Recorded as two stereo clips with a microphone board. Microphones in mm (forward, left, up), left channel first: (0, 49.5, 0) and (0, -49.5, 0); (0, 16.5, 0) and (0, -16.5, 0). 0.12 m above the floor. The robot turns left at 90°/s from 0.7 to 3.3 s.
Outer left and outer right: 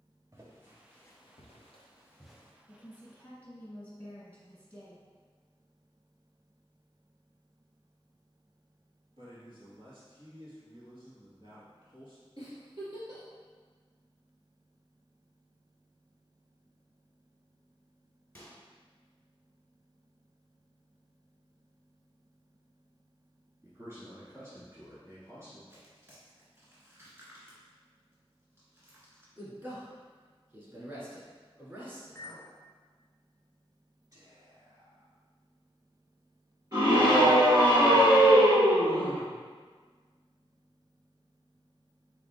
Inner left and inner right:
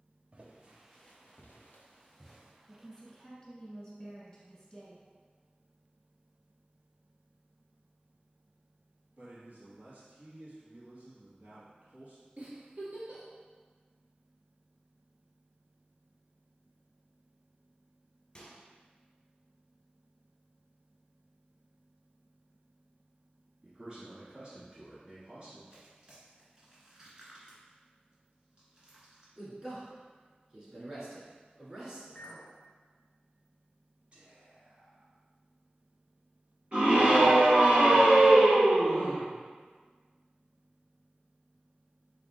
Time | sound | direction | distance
0.3 | footsteps | 30° right (ahead or behind) | 1.2 m
2.7 | a woman speaking | 15° left (ahead or behind) | 1.2 m
9.2 | a man speaking | 55° right (ahead or behind) | 2.0 m
12.4 | a giggle | 50° right (ahead or behind) | 1.7 m
18.4 | a microwave | 20° left (ahead or behind) | 1.4 m
23.6 | a man speaking | 30° right (ahead or behind) | 1.3 m
25.7 | tearing paper | 25° right (ahead or behind) | 1.3 m
29.4 | a man speaking | 20° right (ahead or behind) | 1.6 m
32.1 | a clink | 30° left (ahead or behind) | 0.8 m
34.1 | whispering | 35° right (ahead or behind) | 1.5 m
36.7 | a scream | 40° right (ahead or behind) | 1.9 m